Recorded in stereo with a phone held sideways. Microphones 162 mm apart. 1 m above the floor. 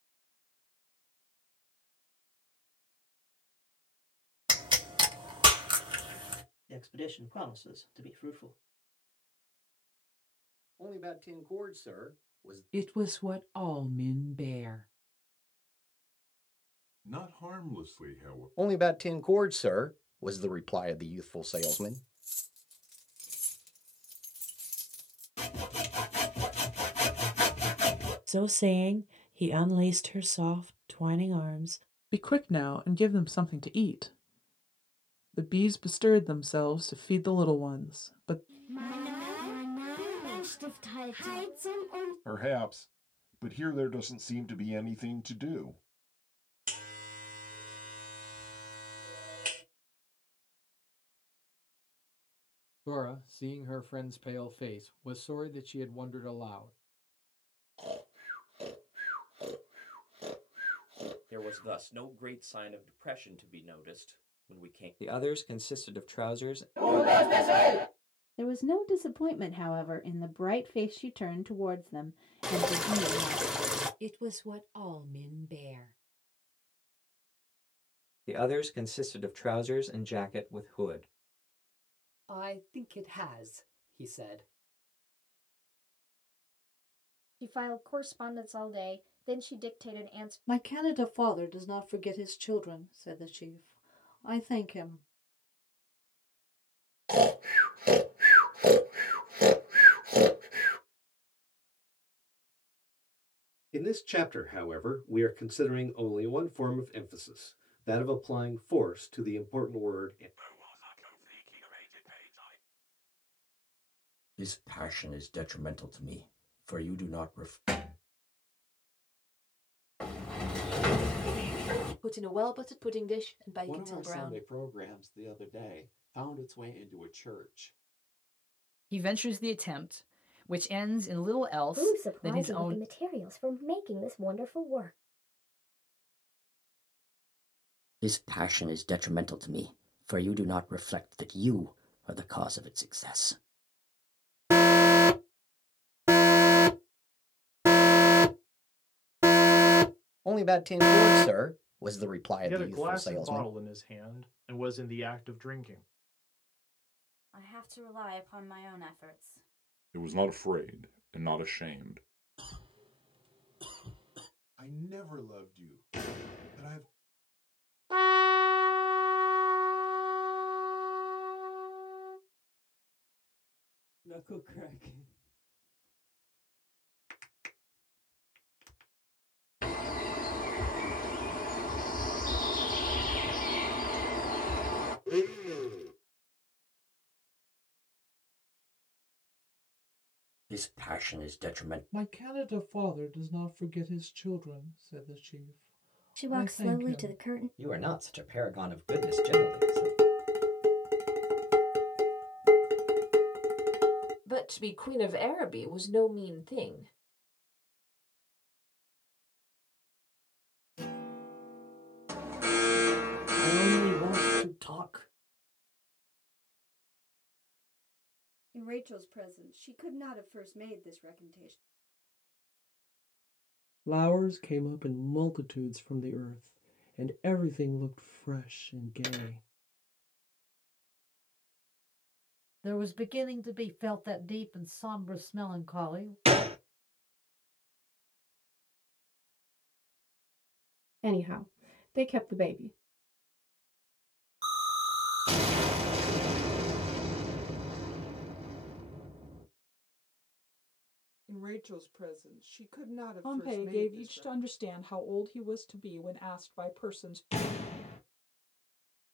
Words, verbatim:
The expedition promises to be fruitful. Only about ten cords, sir. Was it was what all men bear. Not harmlessly, however. Only about ten cords, sir, was the reply of the youthful salesman. So saying, he unlaced her soft, twining arms. Be quick now and give them something to eat. The bees bestirred themselves to feed the little ones, but perhaps, but here there doesn't seem to be anything to do. Dora, seeing her friend's pale face, was sorry that she had wondered aloud. There was thus no great sign of depression to be noticed when we came. The others consisted of trousers. There was no disappointment, however, in the bright face she turned towards them, and Virginia. It was what all men bear. The others consisted of trousers and jacket with hood. I think it has, he said. She filed correspondence all day, then she dictated answers. My Canada father does not forget his children, said the chief. I thank him. In this chapter, however, we are considering only one form of emphasis, that of applying force to the important word in. This passion is detrimental to me, for you do not ref- Put in a well-buttered pudding dish and bake until brown. One of our Sunday programs the other day found its way into a church. He ventures the attempt, which ends in little else than his own the materials for making this wonderful work. This passion is detrimental to me, for you do not reflect that you are the cause of its success. Only about ten words, sir, was the reply of the youthful salesman. He had a glass and bottle in his hand and was in the act of drinking. I have to rely upon my own efforts. It was not afraid and not ashamed. I never loved you, but I've... Knuckle cracking. This passion is detrimental. My Canada father does not forget his children, said the chief. She walked slowly him. to the curtain. You are not such a paragon of goodness generally, said. But to be Queen of Araby was no mean thing. I only want to talk. In Rachel's presence, she could not have first made this recantation. Flowers came up in multitudes from the earth, and everything looked fresh and gay. There was beginning to be felt that deep and sombrous melancholy. Anyhow, they kept the baby. In Rachel's presence, she could not have Pompey first made gave each to understand how old he was to be when asked by persons.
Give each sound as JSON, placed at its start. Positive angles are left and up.
{"t": 4.5, "sound": "a pop", "side_deg": -30, "distance_m": 1.1}
{"t": 6.7, "sound": "a man speaking", "side_deg": 65, "distance_m": 1.5}
{"t": 10.8, "sound": "a man speaking", "side_deg": -10, "distance_m": 1.4}
{"t": 12.7, "sound": "a woman speaking", "side_deg": -10, "distance_m": 0.5}
{"t": 17.1, "sound": "a man speaking", "side_deg": -15, "distance_m": 1.8}
{"t": 18.6, "sound": "a man speaking", "side_deg": 5, "distance_m": 0.5}
{"t": 21.5, "sound": "keys jangling", "side_deg": 0, "distance_m": 1.4}
{"t": 25.4, "sound": "sawing", "side_deg": 45, "distance_m": 1.3}
{"t": 28.3, "sound": "a woman speaking", "side_deg": -50, "distance_m": 0.5}
{"t": 32.1, "sound": "a woman speaking", "side_deg": 30, "distance_m": 0.5}
{"t": 38.5, "sound": "a cupboard door", "side_deg": -10, "distance_m": 0.8}
{"t": 42.2, "sound": "a man speaking", "side_deg": 10, "distance_m": 0.7}
{"t": 46.7, "sound": "a buzzer", "side_deg": -60, "distance_m": 1.2}
{"t": 52.9, "sound": "a man speaking", "side_deg": 35, "distance_m": 0.6}
{"t": 57.8, "sound": "snoring", "side_deg": -40, "distance_m": 0.8}
{"t": 61.3, "sound": "a man speaking", "side_deg": -60, "distance_m": 1.0}
{"t": 65.0, "sound": "a man speaking", "side_deg": 35, "distance_m": 0.7}
{"t": 66.8, "sound": "a shout", "side_deg": -70, "distance_m": 1.0}
{"t": 68.4, "sound": "a woman speaking", "side_deg": 35, "distance_m": 0.5}
{"t": 72.4, "sound": "dripping", "side_deg": -5, "distance_m": 0.6}
{"t": 74.0, "sound": "a woman speaking", "side_deg": -55, "distance_m": 0.6}
{"t": 78.3, "sound": "a man speaking", "side_deg": 0, "distance_m": 0.9}
{"t": 82.3, "sound": "a man speaking", "side_deg": -55, "distance_m": 1.2}
{"t": 87.4, "sound": "a woman speaking", "side_deg": -30, "distance_m": 1.0}
{"t": 90.5, "sound": "a woman speaking", "side_deg": 60, "distance_m": 0.9}
{"t": 97.1, "sound": "snoring", "side_deg": -70, "distance_m": 0.7}
{"t": 103.7, "sound": "a man speaking", "side_deg": 55, "distance_m": 1.5}
{"t": 110.4, "sound": "whispering", "side_deg": -20, "distance_m": 0.6}
{"t": 114.4, "sound": "a man speaking", "side_deg": 25, "distance_m": 1.4}
{"t": 117.7, "sound": "a thud", "side_deg": -5, "distance_m": 1.7}
{"t": 120.0, "sound": "a sliding door", "side_deg": 5, "distance_m": 1.5}
{"t": 122.0, "sound": "a woman speaking", "side_deg": 5, "distance_m": 1.4}
{"t": 123.7, "sound": "a woman speaking", "side_deg": 50, "distance_m": 1.7}
{"t": 128.9, "sound": "a man speaking", "side_deg": -10, "distance_m": 0.6}
{"t": 131.8, "sound": "a woman speaking", "side_deg": -10, "distance_m": 0.6}
{"t": 138.0, "sound": "a man speaking", "side_deg": -25, "distance_m": 0.5}
{"t": 144.5, "sound": "an alarm", "side_deg": -15, "distance_m": 0.7}
{"t": 150.2, "sound": "a man speaking", "side_deg": 0, "distance_m": 0.6}
{"t": 152.4, "sound": "a man speaking", "side_deg": 5, "distance_m": 1.1}
{"t": 157.3, "sound": "a woman speaking", "side_deg": -15, "distance_m": 1.8}
{"t": 159.9, "sound": "a man speaking", "side_deg": -75, "distance_m": 0.6}
{"t": 162.4, "sound": "a cough", "side_deg": -35, "distance_m": 0.8}
{"t": 164.6, "sound": "a man speaking", "side_deg": -35, "distance_m": 1.5}
{"t": 165.9, "sound": "an explosion", "side_deg": 55, "distance_m": 0.8}
{"t": 167.9, "sound": "a trumpet", "side_deg": -30, "distance_m": 0.5}
{"t": 174.1, "sound": "a crack", "side_deg": 60, "distance_m": 1.5}
{"t": 179.6, "sound": "a bird", "side_deg": 65, "distance_m": 0.9}
{"t": 185.1, "sound": "a blender", "side_deg": 5, "distance_m": 0.6}
{"t": 190.5, "sound": "a man speaking", "side_deg": -15, "distance_m": 1.7}
{"t": 191.9, "sound": "a woman speaking", "side_deg": -60, "distance_m": 1.4}
{"t": 196.2, "sound": "a woman speaking", "side_deg": -60, "distance_m": 1.0}
{"t": 197.6, "sound": "a man speaking", "side_deg": -50, "distance_m": 1.3}
{"t": 198.9, "sound": "dishes clattering", "side_deg": -15, "distance_m": 0.6}
{"t": 204.3, "sound": "a woman speaking", "side_deg": 30, "distance_m": 1.4}
{"t": 210.8, "sound": "a guitar", "side_deg": 70, "distance_m": 1.2}
{"t": 212.1, "sound": "an alarm", "side_deg": -15, "distance_m": 0.8}
{"t": 213.4, "sound": "a man speaking", "side_deg": -30, "distance_m": 1.2}
{"t": 218.5, "sound": "a woman speaking", "side_deg": -55, "distance_m": 0.9}
{"t": 223.9, "sound": "a woman speaking", "side_deg": 60, "distance_m": 0.6}
{"t": 229.0, "sound": "a dropped coin", "side_deg": -50, "distance_m": 1.4}
{"t": 232.6, "sound": "a man speaking", "side_deg": -10, "distance_m": 0.9}
{"t": 236.2, "sound": "a gunshot", "side_deg": -40, "distance_m": 0.6}
{"t": 241.0, "sound": "a woman speaking", "side_deg": -60, "distance_m": 0.8}
{"t": 244.4, "sound": "an explosion", "side_deg": -40, "distance_m": 1.0}
{"t": 251.3, "sound": "a woman speaking", "side_deg": -25, "distance_m": 1.2}
{"t": 253.2, "sound": "a woman speaking", "side_deg": 35, "distance_m": 0.9}
{"t": 257.3, "sound": "an explosion", "side_deg": 45, "distance_m": 0.7}